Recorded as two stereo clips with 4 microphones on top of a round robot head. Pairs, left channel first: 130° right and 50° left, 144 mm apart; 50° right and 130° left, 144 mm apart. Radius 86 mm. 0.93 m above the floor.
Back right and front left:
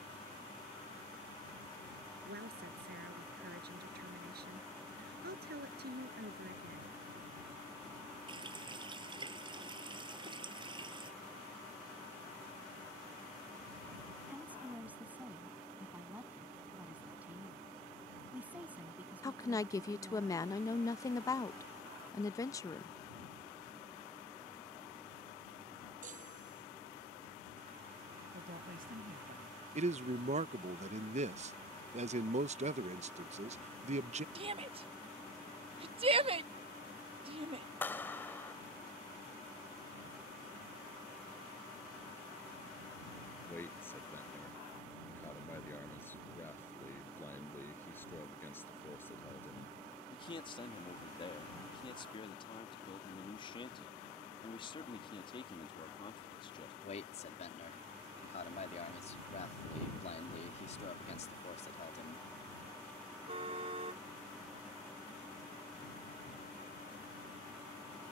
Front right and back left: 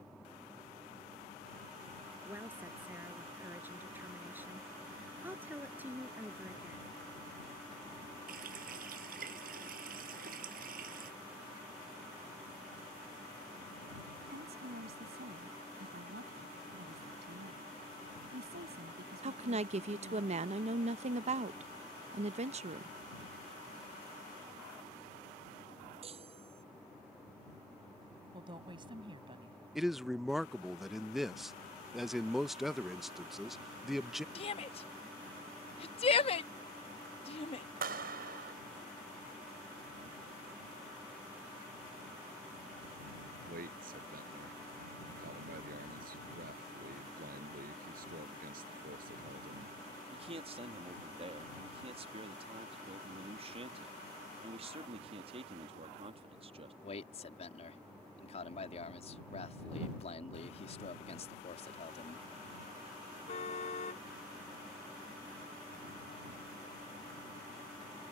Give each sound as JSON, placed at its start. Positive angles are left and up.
{"t": 2.2, "sound": "a woman speaking", "azimuth_deg": 55}
{"t": 8.3, "sound": "a running tap", "azimuth_deg": 105}
{"t": 14.3, "sound": "a woman speaking", "azimuth_deg": 130}
{"t": 19.2, "sound": "a woman speaking", "azimuth_deg": 165}
{"t": 26.0, "sound": "a chime", "azimuth_deg": 80}
{"t": 28.3, "sound": "a woman speaking", "azimuth_deg": 75}
{"t": 29.8, "sound": "a man speaking", "azimuth_deg": 45}
{"t": 34.4, "sound": "a shout", "azimuth_deg": 0}
{"t": 37.8, "sound": "a clap", "azimuth_deg": 155}
{"t": 43.5, "sound": "a man speaking", "azimuth_deg": 155}
{"t": 50.1, "sound": "a man speaking", "azimuth_deg": 175}
{"t": 56.8, "sound": "a man speaking", "azimuth_deg": -90}
{"t": 63.3, "sound": "a car horn", "azimuth_deg": -5}